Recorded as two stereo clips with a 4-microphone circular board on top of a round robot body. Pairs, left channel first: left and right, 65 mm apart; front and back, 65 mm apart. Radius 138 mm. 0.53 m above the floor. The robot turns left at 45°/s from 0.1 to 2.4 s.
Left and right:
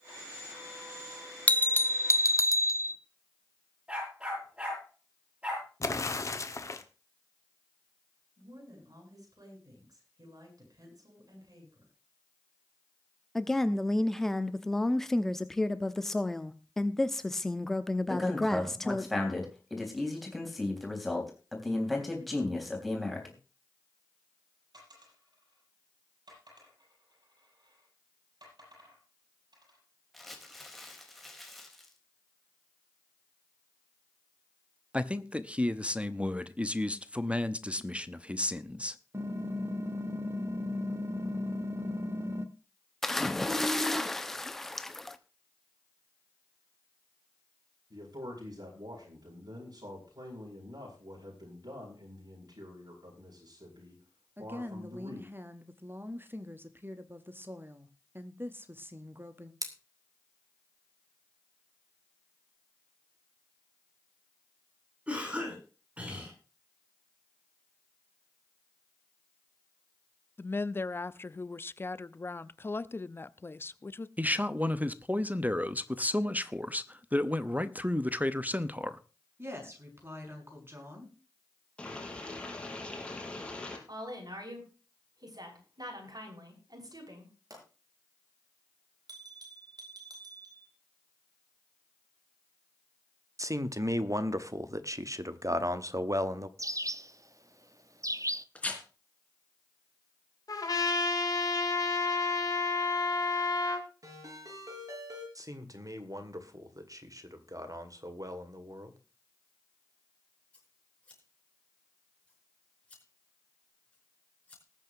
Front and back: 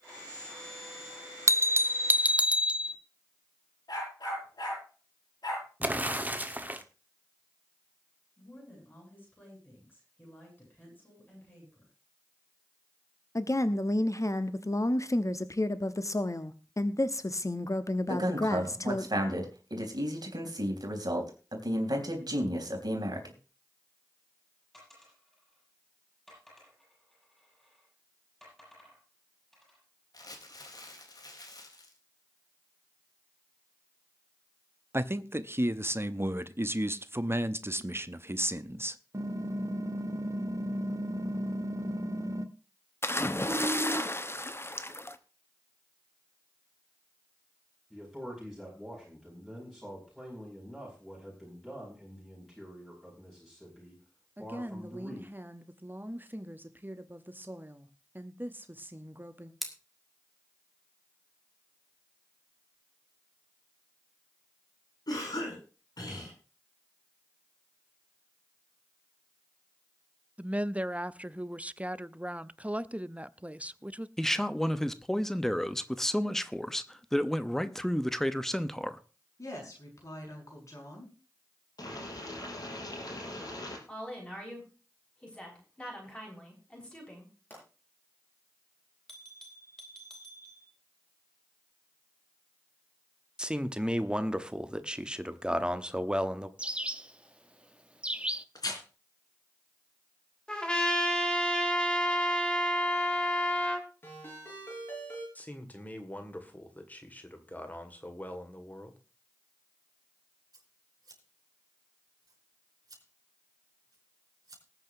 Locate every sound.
1.5 s a bell: 155° left, 1.3 m; by 3.0 s 110° left, 1.3 m
3.9 s a dog barking: 20° right, 7 m
5.8 s an explosion: 120° left, 1.6 m
8.4 s a woman speaking: 60° right, 8 m
13.3 s a woman speaking: 5° left, 1.0 m
18.1 s a man speaking: straight behind, 3.5 m
24.7 s a dropped coin: 85° right, 8 m
30.1 s crumpling: straight ahead, 4 m
34.9 s a man speaking: 155° right, 1.0 m
39.1 s typing on a keyboard: 140° right, 1.0 m
43.0 s a splash: 5° left, 1.3 m
47.9 s a man speaking: 85° right, 5.5 m
54.4 s a woman speaking: 130° right, 1.1 m
59.6 s scissors: 90° right, 2.5 m
65.1 s a cough: 20° right, 8 m
70.4 s a woman speaking: 120° left, 0.8 m
74.2 s a man speaking: 75° right, 1.1 m
79.4 s a woman speaking: 40° right, 6 m
81.8 s boiling: 15° left, 5 m
83.9 s a woman speaking: 75° right, 6 m
87.5 s a pop: 65° right, 7.5 m
89.1 s a bell: 85° right, 4 m
93.4 s a man speaking: 105° right, 1.1 m
96.6 s a bird: 110° right, 0.8 m
98.5 s tearing paper: 20° left, 3.5 m
100.5 s a trumpet: 75° left, 3 m
104.0 s a ringtone: 55° right, 5.5 m
105.3 s a man speaking: 65° right, 2.5 m
110.5 s scissors: 160° left, 5 m